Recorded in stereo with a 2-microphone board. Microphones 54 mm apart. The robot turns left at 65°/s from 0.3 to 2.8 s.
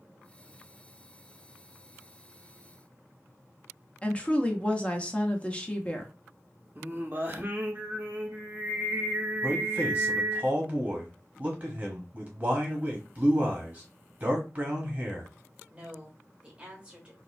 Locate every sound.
4.0 s a woman speaking: 20° left (ahead or behind), 0.6 m
6.8 s singing: 35° right (ahead or behind), 0.6 m
9.4 s a man speaking: 25° right (ahead or behind), 1.3 m
15.7 s a woman speaking: 20° right (ahead or behind), 1.1 m